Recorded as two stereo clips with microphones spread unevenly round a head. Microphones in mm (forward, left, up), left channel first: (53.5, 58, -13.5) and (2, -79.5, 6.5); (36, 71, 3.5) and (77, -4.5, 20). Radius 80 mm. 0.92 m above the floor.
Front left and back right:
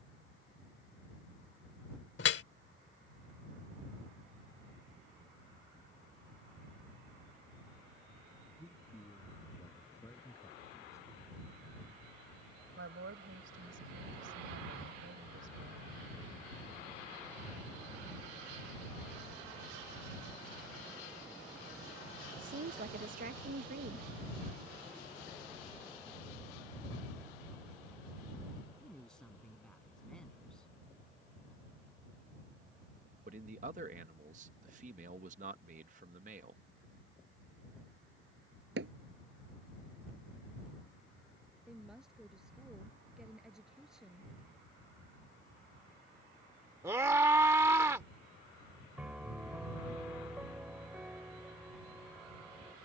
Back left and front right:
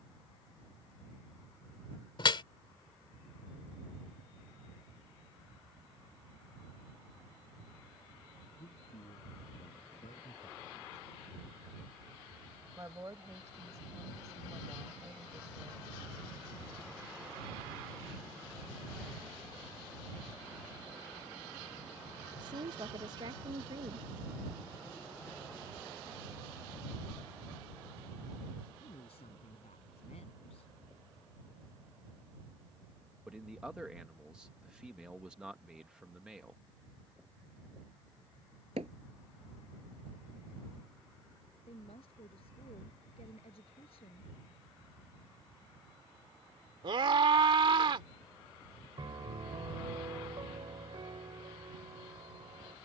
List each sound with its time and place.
2.2 s dripping: 85° left
8.6 s a man speaking: 145° left
12.8 s a woman speaking: 135° right
22.3 s a woman speaking: 100° right
28.8 s a woman speaking: 155° left
33.3 s a man speaking: 150° right
38.8 s hammering: 115° right
41.7 s a woman speaking: 165° left
46.8 s a scream: 40° right
49.0 s a piano: 30° right